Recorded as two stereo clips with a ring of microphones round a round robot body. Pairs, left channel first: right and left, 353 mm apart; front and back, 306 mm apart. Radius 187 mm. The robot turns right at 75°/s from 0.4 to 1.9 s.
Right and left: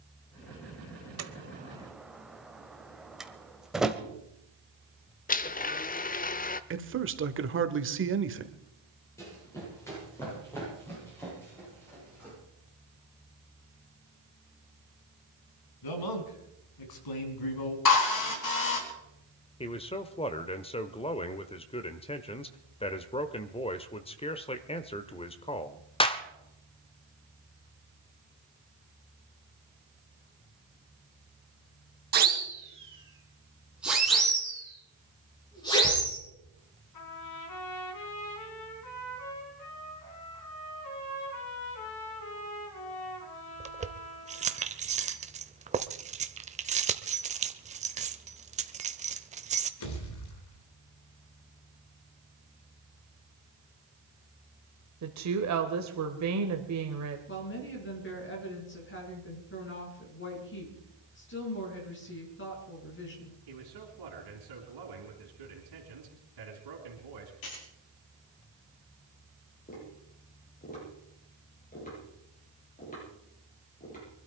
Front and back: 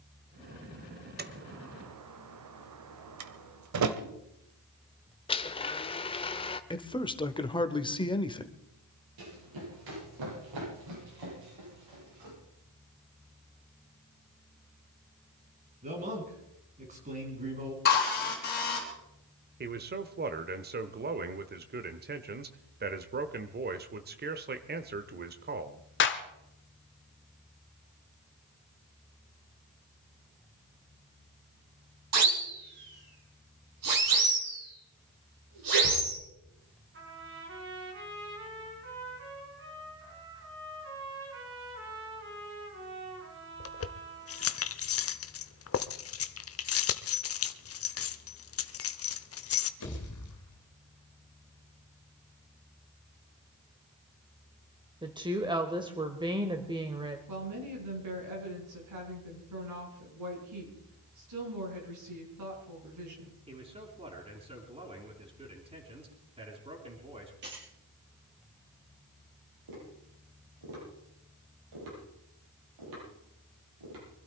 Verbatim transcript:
At first, I could hardly see anything. The monk! Exclaimed Grimaud. He was so fluttered and so glowing with his good intentions that his broken voice would scarcely answer to his call. The two eldest were vain of being rich. While many of them bear evidence of having been thrown off at White Heath, still more had received thoughtful revision. He was so fluttered and so glowing with his good intentions that his broken voice...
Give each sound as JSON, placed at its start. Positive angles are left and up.
{"t": 1.2, "sound": "a door slam", "azimuth_deg": 125, "distance_m": 1.2}
{"t": 5.3, "sound": "a blender", "azimuth_deg": -55, "distance_m": 0.7}
{"t": 6.7, "sound": "a man speaking", "azimuth_deg": 65, "distance_m": 1.4}
{"t": 9.2, "sound": "running footsteps", "azimuth_deg": -170, "distance_m": 10.0}
{"t": 15.8, "sound": "a man speaking", "azimuth_deg": -110, "distance_m": 3.0}
{"t": 17.9, "sound": "a drill", "azimuth_deg": -60, "distance_m": 3.5}
{"t": 19.6, "sound": "a man speaking", "azimuth_deg": -150, "distance_m": 1.0}
{"t": 26.0, "sound": "a clap", "azimuth_deg": -25, "distance_m": 1.3}
{"t": 32.1, "sound": "a siren", "azimuth_deg": 150, "distance_m": 3.5}
{"t": 36.9, "sound": "a trumpet", "azimuth_deg": -125, "distance_m": 3.5}
{"t": 43.6, "sound": "keys jangling", "azimuth_deg": 25, "distance_m": 0.9}
{"t": 49.8, "sound": "a pop", "azimuth_deg": -50, "distance_m": 3.5}
{"t": 55.0, "sound": "a woman speaking", "azimuth_deg": 110, "distance_m": 1.5}
{"t": 57.3, "sound": "a woman speaking", "azimuth_deg": -145, "distance_m": 5.0}
{"t": 63.5, "sound": "a man speaking", "azimuth_deg": 110, "distance_m": 3.5}
{"t": 67.4, "sound": "keys jangling", "azimuth_deg": -120, "distance_m": 6.0}
{"t": 69.7, "sound": "tapping", "azimuth_deg": -155, "distance_m": 9.0}